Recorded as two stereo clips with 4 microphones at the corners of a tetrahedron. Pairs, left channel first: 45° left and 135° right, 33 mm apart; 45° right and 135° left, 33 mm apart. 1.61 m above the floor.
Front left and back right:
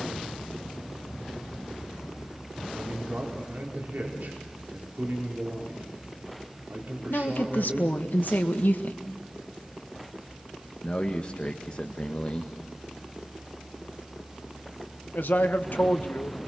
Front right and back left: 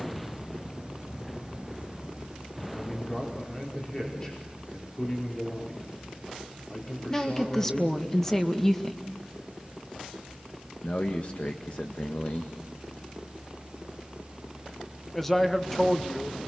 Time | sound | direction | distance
2.7 | a man speaking | 115° right | 5 m
7.1 | a woman speaking | 30° left | 1.8 m
10.8 | a man speaking | 5° right | 1.7 m
15.2 | a man speaking | 35° left | 1.7 m